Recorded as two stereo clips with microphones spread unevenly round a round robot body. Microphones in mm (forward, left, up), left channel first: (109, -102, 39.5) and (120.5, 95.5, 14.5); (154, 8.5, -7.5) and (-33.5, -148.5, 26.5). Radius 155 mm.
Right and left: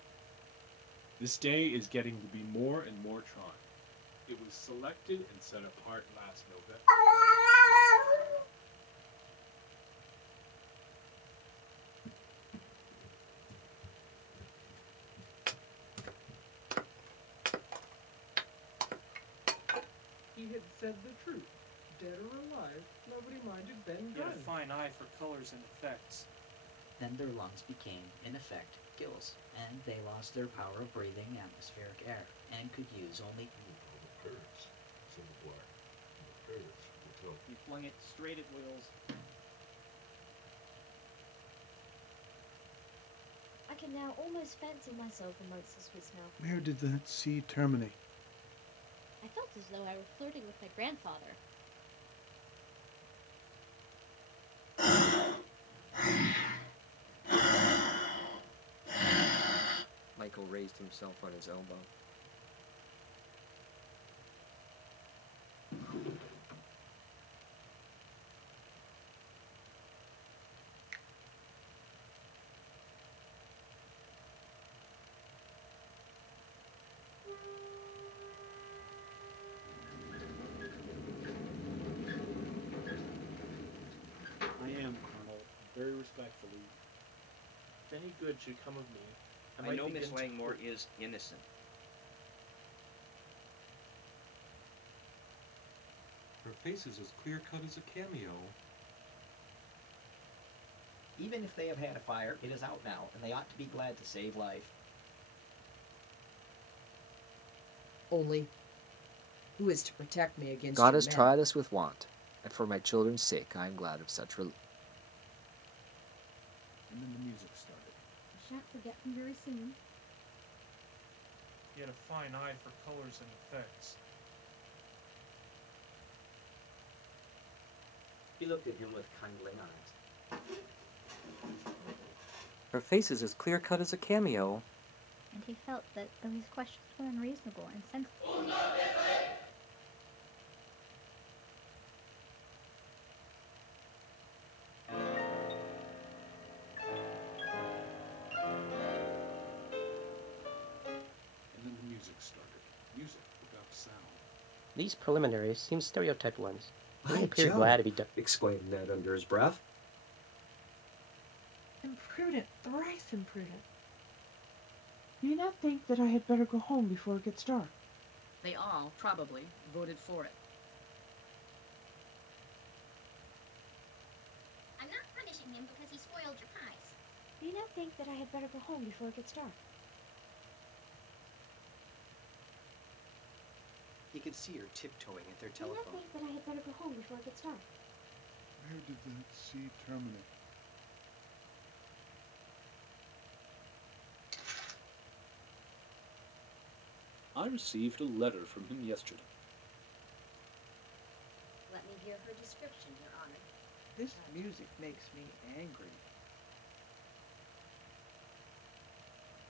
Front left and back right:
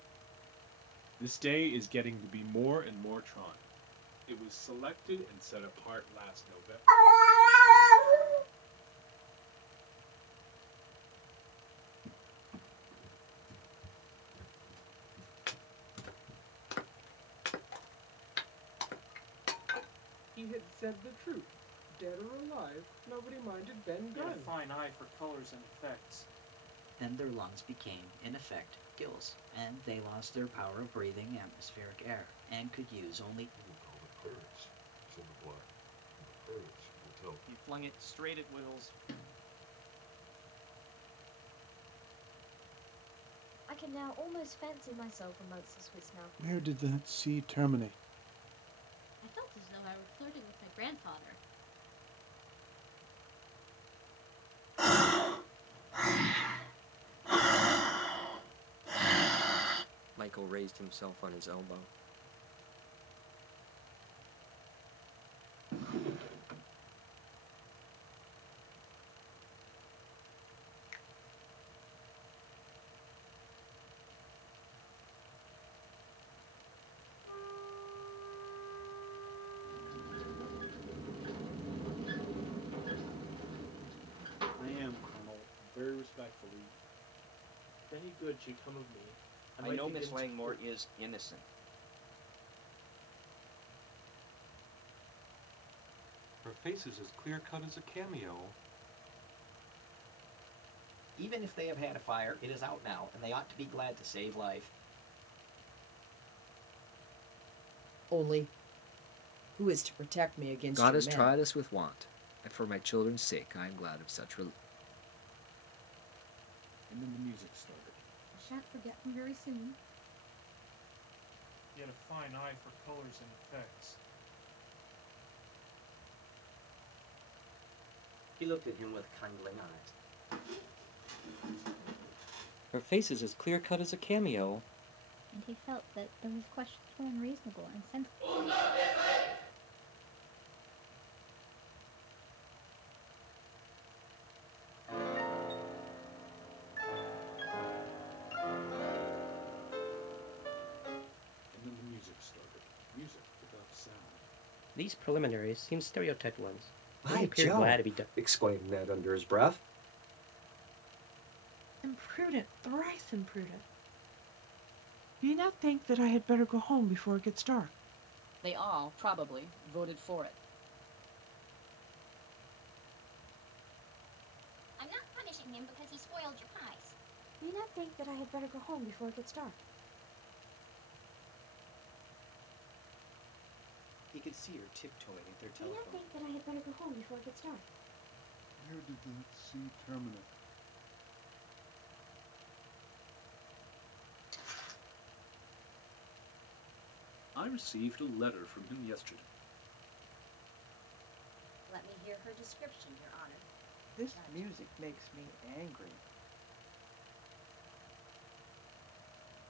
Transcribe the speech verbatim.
This day is getting to be more and more trying. It was selected and set apart last November. He had said the truth. Dead or alive, nobody minded Ben Gunn. He had a fine eye for colors and effects. Then their lungs became, in effect, gills, and they lost their power of breathing atmospheric air, and could use only... You will call the parrots, said the boy. And the parrots will tell... He flung it straight at Wills. I can now almost fancy myself amongst the Swiss now. Where did that sea terminate? I felt as though I were flirting with my grandfather. Michael raised himself on his elbow. I am, Colonel, very respectfully. If any good should come of me, I, I know Miss Langmore to... is innocent. Her face is as clear-cut as a cameo. Even if they have had a fire, it is out now, and they ought to be glad to save life. Only, who is to protect me against God has men? Tried us with want, and for my children's sake, I am glad of such relief. And then the music started. I shan't forget them very soon. He had a fine eye for colors and effects. He looked at him with kindling eyes. Her face is as clear-cut as a cameo. And he felt that though his questions were unreasonable and sensible. Started. Music without sound. These preliminaries seem stereotyped ones. They appear glad to be done, exclaimed Ned under his breath. Imprudent, thrice imprudent. Do you not think that I had better go home before it gets dark? They all, probably, voted for it. I'm not punishing him because he spoiled your pies. Do you not think that I had better go home before it gets dark? He could see her tiptoeing at their telephone. Do you not think that I had better go home before it gets dark? Where did that sea terminate? I received a letter from him yesterday. Let me hear her description, Your Honor. This music makes me angry.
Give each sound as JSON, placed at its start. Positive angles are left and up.
{"t": 1.2, "sound": "a man speaking", "azimuth_deg": 110, "distance_m": 0.6}
{"t": 6.9, "sound": "a scream", "azimuth_deg": -100, "distance_m": 2.5}
{"t": 12.1, "sound": "a cupboard door", "azimuth_deg": -70, "distance_m": 2.5}
{"t": 15.5, "sound": "chopping", "azimuth_deg": 65, "distance_m": 1.0}
{"t": 20.4, "sound": "a woman speaking", "azimuth_deg": -85, "distance_m": 3.0}
{"t": 24.1, "sound": "a man speaking", "azimuth_deg": 115, "distance_m": 1.6}
{"t": 27.0, "sound": "a man speaking", "azimuth_deg": -115, "distance_m": 1.7}
{"t": 33.6, "sound": "a man speaking", "azimuth_deg": -70, "distance_m": 3.0}
{"t": 37.5, "sound": "a man speaking", "azimuth_deg": -150, "distance_m": 0.7}
{"t": 39.1, "sound": "a sliding door", "azimuth_deg": 90, "distance_m": 1.2}
{"t": 43.7, "sound": "a woman speaking", "azimuth_deg": -40, "distance_m": 1.8}
{"t": 46.4, "sound": "a man speaking", "azimuth_deg": -70, "distance_m": 0.6}
{"t": 49.2, "sound": "a woman speaking", "azimuth_deg": 50, "distance_m": 1.1}
{"t": 54.8, "sound": "a gasp", "azimuth_deg": -45, "distance_m": 1.9}
{"t": 60.2, "sound": "a man speaking", "azimuth_deg": -120, "distance_m": 0.6}
{"t": 65.7, "sound": "a drawer", "azimuth_deg": -110, "distance_m": 0.6}
{"t": 70.9, "sound": "a finger snap", "azimuth_deg": 55, "distance_m": 0.8}
{"t": 77.2, "sound": "a flute", "azimuth_deg": 90, "distance_m": 1.8}
{"t": 79.7, "sound": "a sliding door", "azimuth_deg": -65, "distance_m": 1.4}
{"t": 84.6, "sound": "a man speaking", "azimuth_deg": 130, "distance_m": 1.3}
{"t": 87.8, "sound": "a man speaking", "azimuth_deg": 115, "distance_m": 1.5}
{"t": 89.6, "sound": "a man speaking", "azimuth_deg": -65, "distance_m": 1.4}
{"t": 96.4, "sound": "a man speaking", "azimuth_deg": -55, "distance_m": 2.0}
{"t": 101.2, "sound": "a man speaking", "azimuth_deg": -120, "distance_m": 2.0}
{"t": 108.1, "sound": "a woman speaking", "azimuth_deg": -80, "distance_m": 1.1}
{"t": 110.8, "sound": "a man speaking", "azimuth_deg": 25, "distance_m": 0.6}
{"t": 116.9, "sound": "a man speaking", "azimuth_deg": -105, "distance_m": 1.0}
{"t": 118.3, "sound": "a woman speaking", "azimuth_deg": -145, "distance_m": 1.0}
{"t": 121.8, "sound": "a man speaking", "azimuth_deg": 90, "distance_m": 1.8}
{"t": 128.4, "sound": "a man speaking", "azimuth_deg": -115, "distance_m": 2.0}
{"t": 130.3, "sound": "a squeak", "azimuth_deg": 170, "distance_m": 1.1}
{"t": 132.7, "sound": "a man speaking", "azimuth_deg": -10, "distance_m": 0.8}
{"t": 135.3, "sound": "a woman speaking", "azimuth_deg": 160, "distance_m": 0.5}
{"t": 138.2, "sound": "a shout", "azimuth_deg": -110, "distance_m": 2.5}
{"t": 144.9, "sound": "a piano", "azimuth_deg": -35, "distance_m": 1.5}
{"t": 151.5, "sound": "a man speaking", "azimuth_deg": 105, "distance_m": 1.6}
{"t": 154.8, "sound": "a man speaking", "azimuth_deg": 40, "distance_m": 0.6}
{"t": 157.0, "sound": "a man speaking", "azimuth_deg": -95, "distance_m": 2.5}
{"t": 161.8, "sound": "a woman speaking", "azimuth_deg": -110, "distance_m": 1.0}
{"t": 165.2, "sound": "a woman speaking", "azimuth_deg": -170, "distance_m": 0.5}
{"t": 168.4, "sound": "a man speaking", "azimuth_deg": -70, "distance_m": 1.3}
{"t": 174.8, "sound": "a woman speaking", "azimuth_deg": -70, "distance_m": 3.0}
{"t": 177.4, "sound": "a woman speaking", "azimuth_deg": -60, "distance_m": 1.1}
{"t": 184.1, "sound": "a man speaking", "azimuth_deg": 0, "distance_m": 1.3}
{"t": 185.6, "sound": "a woman speaking", "azimuth_deg": 150, "distance_m": 1.2}
{"t": 188.6, "sound": "a man speaking", "azimuth_deg": 110, "distance_m": 1.0}
{"t": 194.3, "sound": "crumpling", "azimuth_deg": 115, "distance_m": 1.6}
{"t": 197.3, "sound": "a man speaking", "azimuth_deg": 30, "distance_m": 1.1}
{"t": 201.7, "sound": "a woman speaking", "azimuth_deg": -115, "distance_m": 2.5}
{"t": 204.0, "sound": "a woman speaking", "azimuth_deg": -55, "distance_m": 1.4}